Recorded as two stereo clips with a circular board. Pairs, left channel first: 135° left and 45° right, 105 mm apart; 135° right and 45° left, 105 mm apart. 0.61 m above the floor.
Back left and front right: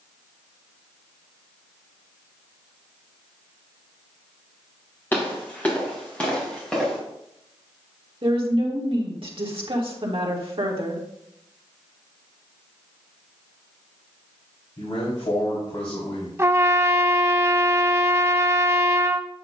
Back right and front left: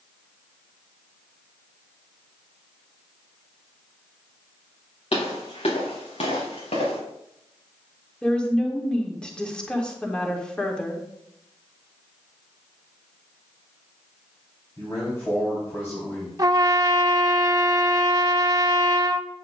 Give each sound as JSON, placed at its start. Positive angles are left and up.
{"t": 5.1, "sound": "footsteps", "azimuth_deg": -155, "distance_m": 3.5}
{"t": 8.2, "sound": "a woman speaking", "azimuth_deg": -55, "distance_m": 1.6}
{"t": 14.8, "sound": "a man speaking", "azimuth_deg": 160, "distance_m": 2.5}
{"t": 16.4, "sound": "a trumpet", "azimuth_deg": 10, "distance_m": 0.6}